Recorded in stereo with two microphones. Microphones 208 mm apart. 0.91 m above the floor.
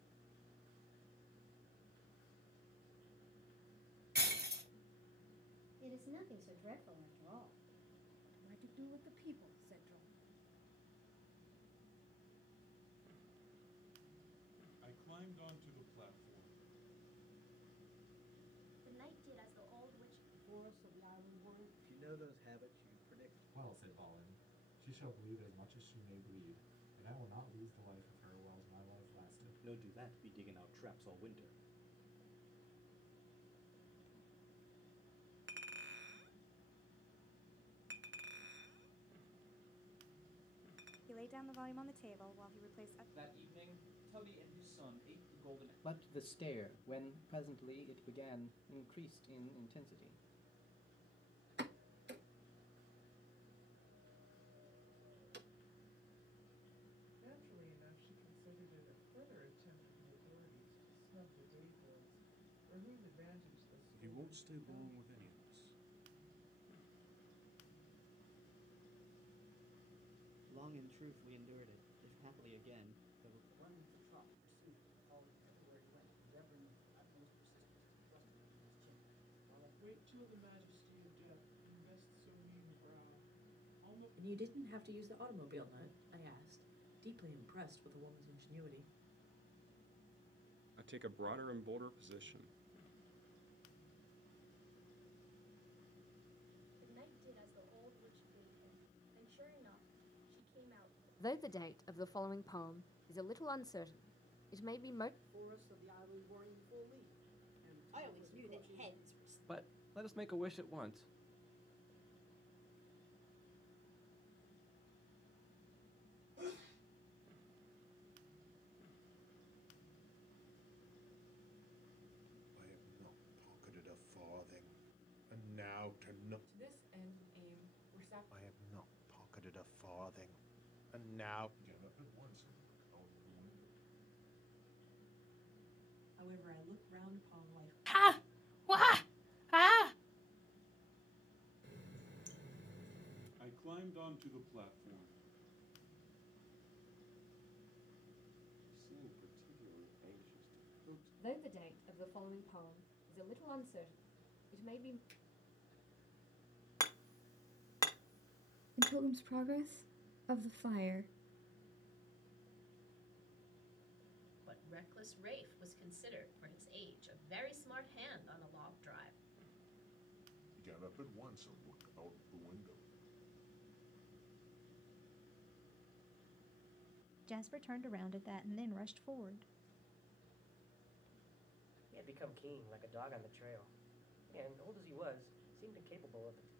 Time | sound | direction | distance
4.2 | breaking glass | 55° right (ahead or behind) | 2.5 m
5.8 | a woman speaking | 35° right (ahead or behind) | 1.9 m
8.2 | a woman speaking | 65° right (ahead or behind) | 1.5 m
14.8 | a man speaking | 80° right | 3.5 m
18.9 | a woman speaking | 85° right | 4.5 m
20.3 | a man speaking | 45° right (ahead or behind) | 1.1 m
21.8 | a man speaking | 60° right (ahead or behind) | 1.5 m
23.5 | a man speaking | 70° right (ahead or behind) | 7 m
29.6 | a man speaking | 30° right (ahead or behind) | 1.3 m
35.5 | a clink | 70° right (ahead or behind) | 0.8 m
41.1 | a woman speaking | 5° left (ahead or behind) | 0.9 m
43.1 | a man speaking | 35° right (ahead or behind) | 2.5 m
45.8 | a man speaking | 25° left (ahead or behind) | 1.0 m
51.6 | a pop | 65° right (ahead or behind) | 1.2 m
57.2 | a woman speaking | 65° right (ahead or behind) | 5 m
63.9 | a man speaking | 60° right (ahead or behind) | 1.1 m
70.5 | a man speaking | 35° right (ahead or behind) | 0.9 m
73.5 | a man speaking | 80° right | 4 m
79.8 | a woman speaking | 75° right (ahead or behind) | 8 m
84.2 | a woman speaking | 60° right (ahead or behind) | 2.5 m
90.8 | a man speaking | 70° right (ahead or behind) | 0.8 m
96.8 | a woman speaking | 65° right (ahead or behind) | 5 m
101.2 | a woman speaking | 20° left (ahead or behind) | 0.5 m
105.2 | a man speaking | 80° right | 3 m
107.9 | a woman speaking | 35° right (ahead or behind) | 1.8 m
109.5 | a man speaking | centre (ahead or behind) | 0.7 m
116.4 | a sneeze | 70° right (ahead or behind) | 6.5 m
122.6 | a man speaking | 55° right (ahead or behind) | 1.3 m
126.5 | a woman speaking | 65° right (ahead or behind) | 5.5 m
128.3 | a man speaking | 5° left (ahead or behind) | 0.5 m
131.6 | a man speaking | 55° right (ahead or behind) | 4.5 m
136.2 | a woman speaking | 70° right (ahead or behind) | 5.5 m
137.9 | a scream | centre (ahead or behind) | 0.6 m
141.6 | a running tap | 70° right (ahead or behind) | 2 m
143.4 | a man speaking | 40° right (ahead or behind) | 1.6 m
148.7 | a man speaking | 60° right (ahead or behind) | 1.7 m
151.2 | a woman speaking | 35° left (ahead or behind) | 1.3 m
155.1 | a finger snap | 55° right (ahead or behind) | 7 m
156.8 | hammering | 15° left (ahead or behind) | 1.3 m
158.8 | a woman speaking | 65° right (ahead or behind) | 1.0 m
164.5 | a woman speaking | 85° right | 3 m
170.6 | a man speaking | 20° right (ahead or behind) | 1.5 m
177.3 | a woman speaking | 5° right (ahead or behind) | 0.8 m
181.9 | a man speaking | 10° right (ahead or behind) | 2.0 m